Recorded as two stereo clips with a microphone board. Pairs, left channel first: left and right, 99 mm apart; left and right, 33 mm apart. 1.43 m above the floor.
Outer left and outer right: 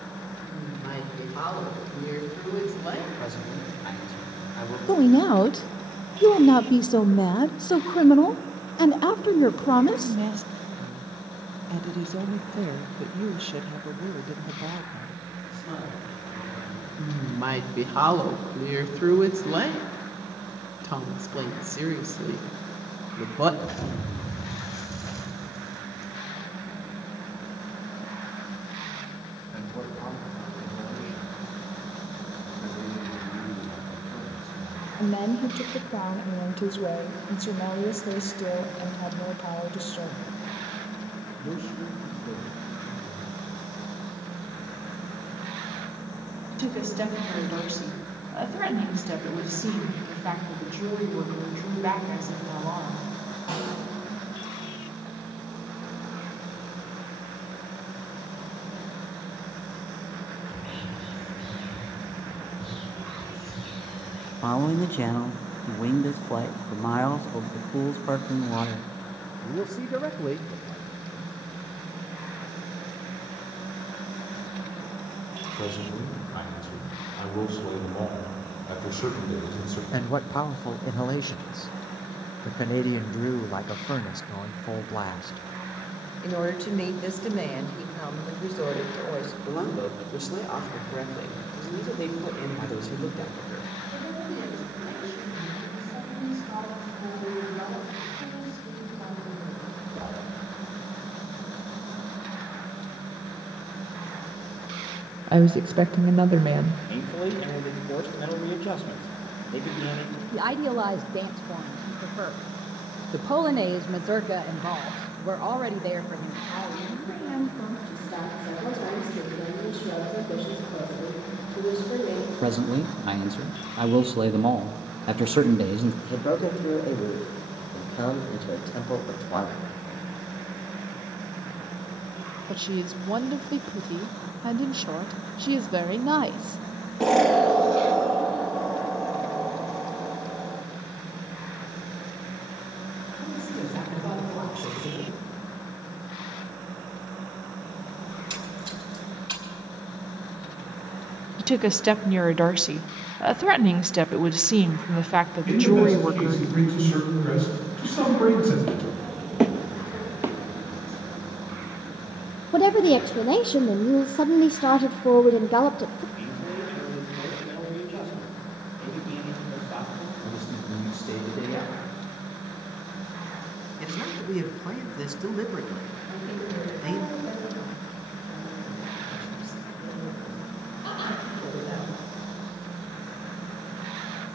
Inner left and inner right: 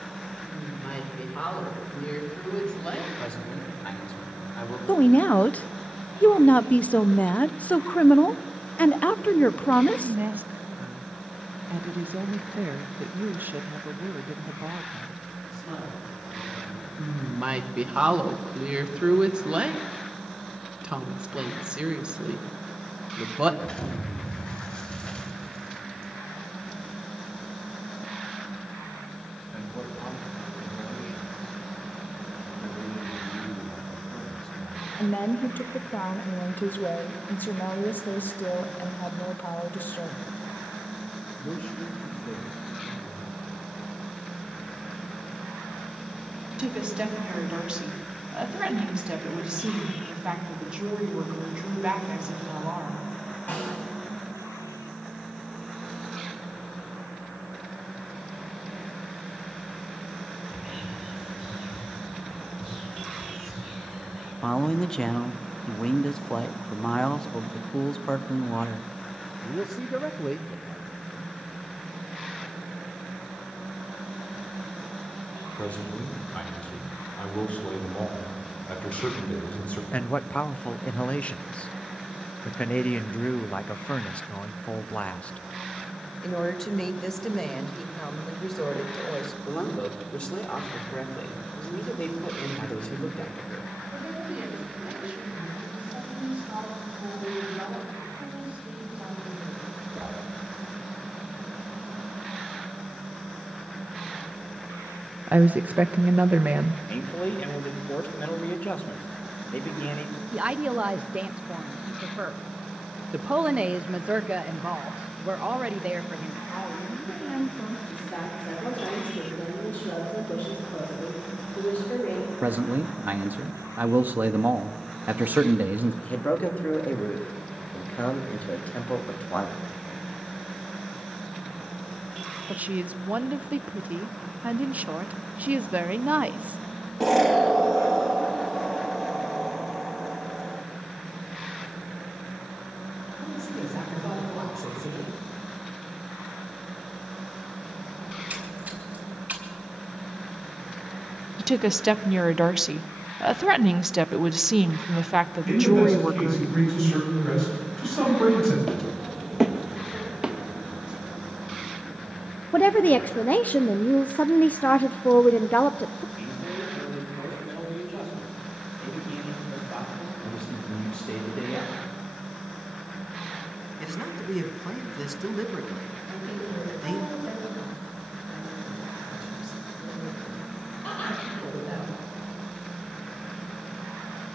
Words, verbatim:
Might be hollow near through its length. Presently, I answered. I will. Going out? You will not be so mad, so criminal, and after your promise? I asked her, and it is only fair that you should have a word in the bargain. Smile. Might be hollow clear through its length, Tom explained seriously. The butt. And what And then he took the crown and went his way, and Sir Melius lay still and had no power to stir him. Took a step toward Darcy, a threatening step it would seem, the fact that the jury worker drew back as if in alarm. Following the channel, he winged his flight for miles over the cool, sparkling water. You will see directly. Presently, I answered, I will slay them all, after certain days and certain... And what powerful inhalations. The Canadian drew like a furnace going full blast. In order to meet this demand, he commonly resorted to oysters. The longboat, which lay off her correctly, was immediately put in by those who looked after her. For the only explanation is that the suddenly stopped fully enveloped at full speed down the river. I was expecting another man. Painfully and with enforced mental readjustment, they began a... The idealized dance form he preferred. The Polonaise mazurka and valse were already there for him. I leaned the anthem. He stopped several times to examine the shrubs and bushes closely, to which the ring... Presently, I answered, I will slay them all, after certain days, and... He had broken through a roof and come into a temple of twilight. But she is wonderfully pretty, and in short, she is very nice. Come and see us after five o'clock, citizenry. He took a step nearer Darcy, a threatening step it would seem from the fact that the jury worker... He brings a certain risk to some brain center. Whatever the explanation, the mule suddenly started forward and galloped at... Painfully and with enforced mental readjustment, they began a philosophical... I was thinking you'd stay the day out. It is not that we have planned this deliberately. I think we're they... all better off than the catchers, the haters. I feel it out.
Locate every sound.
0.4 s a woman speaking: 40° left (ahead or behind), 4.5 m; by 3.1 s 25° left (ahead or behind), 3 m
3.2 s a man speaking: 50° left (ahead or behind), 4 m
4.9 s a woman speaking: 50° left (ahead or behind), 0.5 m
10.0 s a woman speaking: 80° right, 0.6 m
15.4 s a man speaking: centre (ahead or behind), 9 m
17.0 s a woman speaking: 25° right (ahead or behind), 1.2 m
23.6 s an explosion: 35° left (ahead or behind), 3 m
29.5 s a man speaking: 20° left (ahead or behind), 3 m
35.0 s a woman speaking: 80° left, 1.7 m
41.4 s a man speaking: 70° left (ahead or behind), 2 m
46.5 s a woman speaking: 25° right (ahead or behind), 3.5 m
53.5 s a snare drum: 60° left (ahead or behind), 8 m
60.5 s whispering: 5° left (ahead or behind), 9 m
64.4 s a man speaking: 20° left (ahead or behind), 0.9 m
69.4 s a man speaking: 10° left (ahead or behind), 0.6 m
75.6 s a man speaking: 45° left (ahead or behind), 3.5 m
79.9 s a man speaking: 45° left (ahead or behind), 0.7 m
86.2 s a woman speaking: 10° left (ahead or behind), 1.9 m
89.5 s a man speaking: 40° left (ahead or behind), 4 m
93.9 s a woman speaking: 30° right (ahead or behind), 8.5 m
100.0 s a whoosh: 30° right (ahead or behind), 3 m
105.3 s a woman speaking: 60° right (ahead or behind), 0.6 m
106.9 s a man speaking: 55° left (ahead or behind), 1.9 m
110.3 s a woman speaking: 40° right (ahead or behind), 0.5 m
116.5 s a woman speaking: 20° left (ahead or behind), 2.5 m
117.9 s a woman speaking: 60° left (ahead or behind), 5 m
122.4 s a man speaking: 75° right (ahead or behind), 0.7 m
126.0 s a man speaking: 55° left (ahead or behind), 2 m
132.5 s a woman speaking: 50° right (ahead or behind), 0.5 m
137.0 s an explosion: 5° left (ahead or behind), 2.5 m
143.2 s a man speaking: 10° left (ahead or behind), 5 m
148.1 s a splash: 50° right (ahead or behind), 3.5 m
151.4 s a woman speaking: 10° right (ahead or behind), 0.6 m
155.4 s a man speaking: 10° left (ahead or behind), 8.5 m
158.7 s footsteps: 10° left (ahead or behind), 1.8 m; by 163.2 s 30° right (ahead or behind), 6 m
162.5 s a woman speaking: 55° left (ahead or behind), 0.5 m
166.2 s a man speaking: 5° left (ahead or behind), 8.5 m
170.2 s a man speaking: 30° left (ahead or behind), 3.5 m
173.8 s a man speaking: 5° right (ahead or behind), 1.6 m
176.1 s a woman speaking: 10° right (ahead or behind), 8 m
180.8 s laughter: 50° left (ahead or behind), 7 m